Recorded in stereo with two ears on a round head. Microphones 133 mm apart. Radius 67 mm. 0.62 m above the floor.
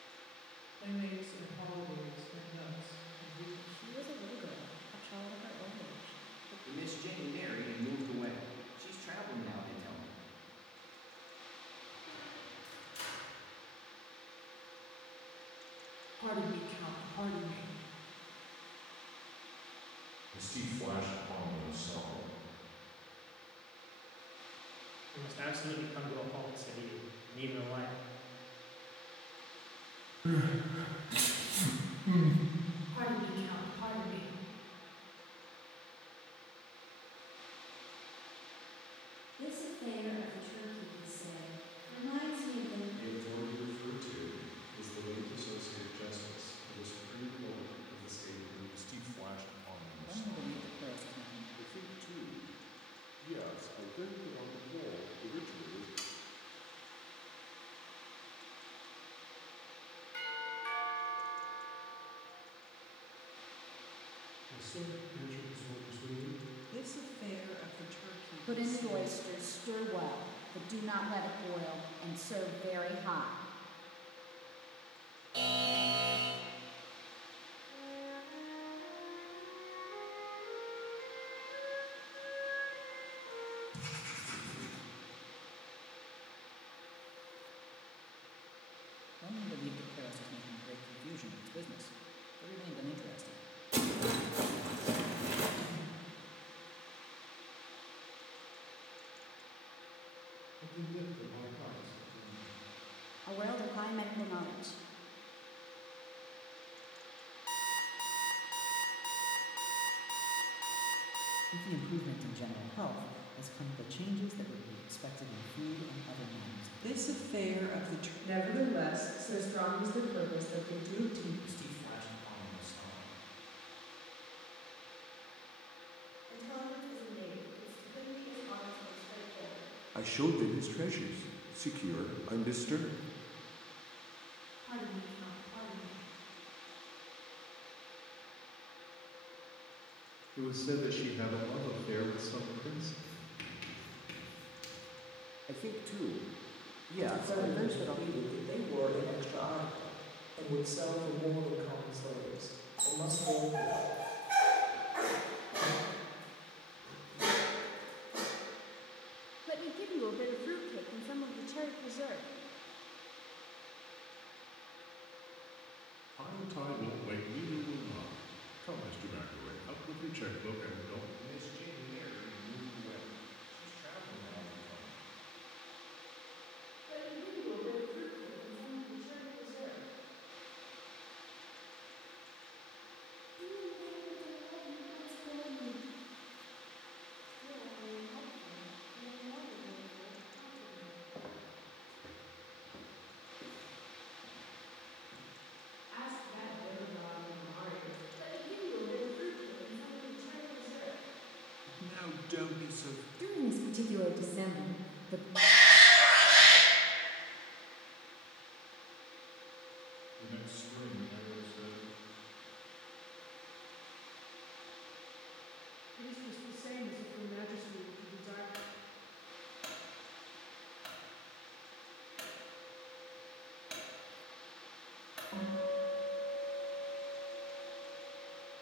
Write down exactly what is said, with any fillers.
Playmates and holidays and nuts. She was a little girl, a child of her own age. But Miss Jane married and moved away. She's traveling now, they tell me. Pardon me, Count, pardon me. His teeth flashed upon me and snarled. We must absolutely come to a halt, said he, and even a light. Pardon me, Count, pardon me. This affair of Turkey, he said, reminds me of the... The authority referred to is the late Associated Justice of the Supreme Court of the State of New York. Steve flashed upon me. I'm going to meet the press. I think, too. Yes, I think that on the wall, originally... This affair of the turkey. Put in the oysters, stir well, but do not let it boil, and serve very hot. One would believe that Paris is making great confusion of its business. It remained uninteresting. A world of high medical knowledge. With the improvement in general health has come the changes that would be expected in food and other matters. This affair of the tr- Nevertheless, so strong is the purpose that they do teach. Steve flashed upon him with song. Intelligence is innate, its stupidity is honest and straightforward. I showed them his treasures, secure, undisturbed. Pardon me, Count, pardon me. It was said that she had a love affair with some prince. I think, too. Yeah, so I mentioned that they were an extra article and would sell for more than common slaves. They must hold it. Let me give you a bit of fruitcake and some of the cherry preserve. Pile tie won't wait, neither will not. Come, Mister McElroy, up with your checkbook and don't miss Jane Mary and move away. She's traveling all the time. Let me give you a bit of fruitcake and some of the cherry preserve. Do you think that the love you once told me? Still, I am helpful, and I love it when you talk to me. Ask that little dog in Mario. Let me give you a bit of fruitcake and some of the cherry preserve. Now don't be so... During this particular December, the... The next spring, Mario said. It is just the same as if Her Majesty were to desire.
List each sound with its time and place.
0.8 s a woman speaking: 55° left (ahead or behind), 1.7 m
3.6 s a woman speaking: 15° right (ahead or behind), 0.7 m
6.7 s a man speaking: 25° right (ahead or behind), 1.3 m
11.9 s a squeak: 40° left (ahead or behind), 1.2 m
16.2 s a woman speaking: 55° left (ahead or behind), 1.3 m
20.3 s a man speaking: 20° right (ahead or behind), 1.3 m
25.1 s a man speaking: 10° right (ahead or behind), 1.2 m
30.2 s crying: 40° right (ahead or behind), 1.0 m
32.9 s a woman speaking: 70° left (ahead or behind), 2.5 m
39.4 s a woman speaking: 55° left (ahead or behind), 1.7 m
43.0 s a man speaking: 70° left (ahead or behind), 3 m
48.7 s a man speaking: 30° right (ahead or behind), 0.7 m
50.1 s a man speaking: 20° right (ahead or behind), 0.6 m
51.6 s a man speaking: 45° left (ahead or behind), 0.8 m
56.0 s sawing: 5° left (ahead or behind), 0.9 m
60.1 s a doorbell: 15° left (ahead or behind), 2.5 m
64.5 s a man speaking: 5° left (ahead or behind), 3 m
66.7 s a woman speaking: centre (ahead or behind), 0.6 m
68.5 s a woman speaking: 25° right (ahead or behind), 0.5 m
75.3 s a buzzer: 30° right (ahead or behind), 0.5 m
77.7 s a flute: 10° left (ahead or behind), 1.7 m
83.7 s writing: 15° left (ahead or behind), 1.1 m
89.2 s a man speaking: centre (ahead or behind), 0.5 m
93.7 s a rattle: 20° right (ahead or behind), 0.9 m
95.6 s a snare drum: 10° right (ahead or behind), 1.4 m
100.6 s a man speaking: 60° left (ahead or behind), 2 m
103.3 s a woman speaking: 30° left (ahead or behind), 0.7 m
107.5 s an alarm clock: 15° left (ahead or behind), 0.7 m
111.5 s a man speaking: 35° left (ahead or behind), 0.7 m
116.8 s a woman speaking: 40° right (ahead or behind), 0.7 m
118.2 s a woman speaking: 40° right (ahead or behind), 1.3 m
121.4 s a man speaking: 55° left (ahead or behind), 1.2 m
126.3 s a woman speaking: 30° left (ahead or behind), 2.5 m
129.9 s a man speaking: 20° right (ahead or behind), 0.6 m
134.6 s a woman speaking: 5° left (ahead or behind), 3 m
140.4 s a man speaking: 25° left (ahead or behind), 1.0 m
143.0 s writing: 65° left (ahead or behind), 1.2 m
145.5 s a man speaking: 15° right (ahead or behind), 0.5 m
147.0 s a woman speaking: 25° right (ahead or behind), 1.2 m
152.8 s a dog barking: 15° right (ahead or behind), 2.0 m
159.5 s a woman speaking: 20° left (ahead or behind), 0.5 m
166.2 s a man speaking: 15° left (ahead or behind), 1.0 m
171.2 s a man speaking: 20° right (ahead or behind), 2 m
176.9 s a woman speaking: 40° left (ahead or behind), 2.5 m
183.4 s a woman speaking: 30° right (ahead or behind), 3 m
187.3 s a woman speaking: 20° left (ahead or behind), 1.4 m
191.2 s footsteps: 5° right (ahead or behind), 1.1 m; by 195.3 s 15° left (ahead or behind), 3 m
195.9 s a woman speaking: 15° left (ahead or behind), 3 m
198.2 s a woman speaking: 70° left (ahead or behind), 1.6 m
201.7 s a man speaking: 15° right (ahead or behind), 0.7 m
203.2 s a woman speaking: 15° right (ahead or behind), 0.7 m
205.3 s a shout: 5° left (ahead or behind), 1.8 m
210.2 s a man speaking: 55° left (ahead or behind), 1.6 m
216.0 s a woman speaking: 25° left (ahead or behind), 0.8 m
218.5 s a clunk: centre (ahead or behind), 1.8 m
225.3 s a guitar: 35° left (ahead or behind), 2.5 m